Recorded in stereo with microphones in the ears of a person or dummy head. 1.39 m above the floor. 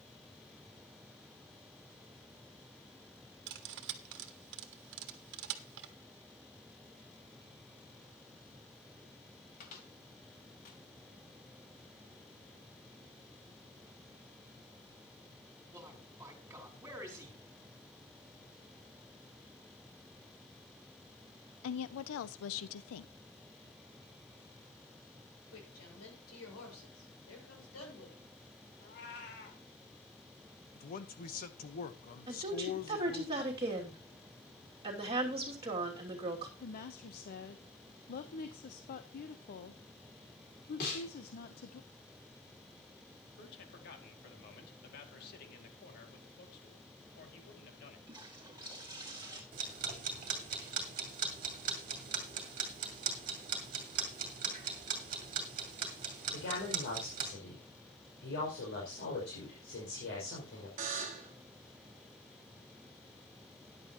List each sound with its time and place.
3.5 s cutlery clinking: 65° right (ahead or behind), 1.5 m
9.6 s a cupboard door: 50° left (ahead or behind), 2.5 m
15.7 s a man speaking: 10° right (ahead or behind), 5 m
21.6 s a woman speaking: 80° left, 0.6 m
25.5 s a woman speaking: 90° left, 7 m
28.8 s a cat meowing: 55° left (ahead or behind), 2.5 m
30.7 s a man speaking: 50° left (ahead or behind), 1.1 m
32.3 s a woman speaking: 25° right (ahead or behind), 2.5 m
36.6 s a woman speaking: 55° left (ahead or behind), 0.9 m
40.8 s a snare drum: 55° left (ahead or behind), 5 m
43.4 s a man speaking: 55° left (ahead or behind), 2.5 m
48.1 s a toilet flushing: 20° right (ahead or behind), 2.5 m
49.5 s ticking: 40° right (ahead or behind), 2.5 m
56.3 s a woman speaking: 65° left (ahead or behind), 6 m
60.8 s a buzzer: 40° right (ahead or behind), 1.7 m